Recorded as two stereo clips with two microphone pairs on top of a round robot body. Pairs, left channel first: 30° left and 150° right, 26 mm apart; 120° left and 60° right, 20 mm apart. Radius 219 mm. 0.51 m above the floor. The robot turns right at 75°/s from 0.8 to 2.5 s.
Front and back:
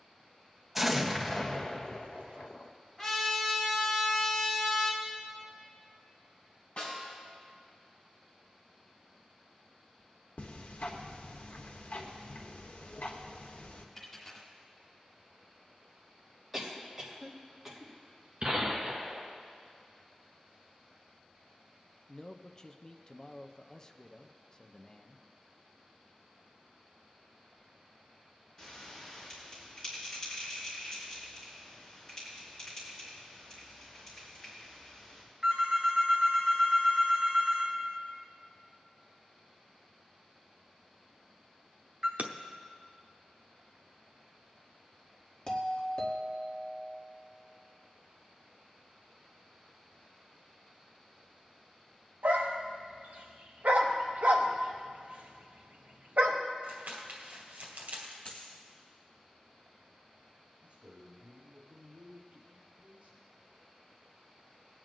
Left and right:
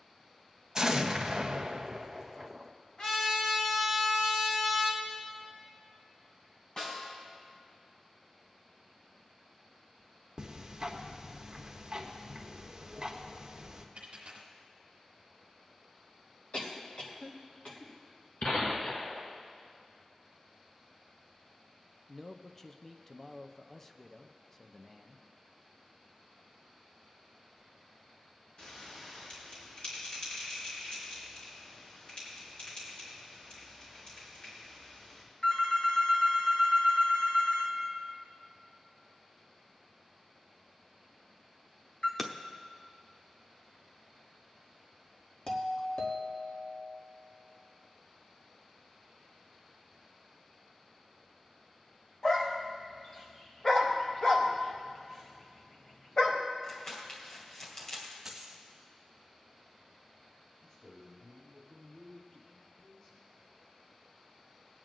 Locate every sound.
0.8 s an explosion: 105° right, 1.1 m; by 2.7 s 20° left, 1.1 m
3.0 s a trumpet: 100° left, 3 m
6.8 s a snare drum: 70° left, 5 m
10.4 s ticking: 10° left, 1.2 m
13.9 s a dropped coin: 55° right, 1.1 m
16.5 s a cough: 130° left, 3 m
18.4 s a gunshot: 145° left, 1.6 m
22.1 s a man speaking: 90° left, 0.8 m
28.6 s a bell: 95° left, 4.5 m
35.4 s a phone ringing: 140° left, 2 m
42.2 s breaking glass: 155° right, 0.9 m
45.5 s a doorbell: 85° left, 2 m
52.2 s a dog barking: 175° right, 0.7 m
56.6 s crumpling: straight behind, 2.5 m
58.2 s a dropped coin: 20° left, 1.4 m
60.6 s a man speaking: 175° left, 4.5 m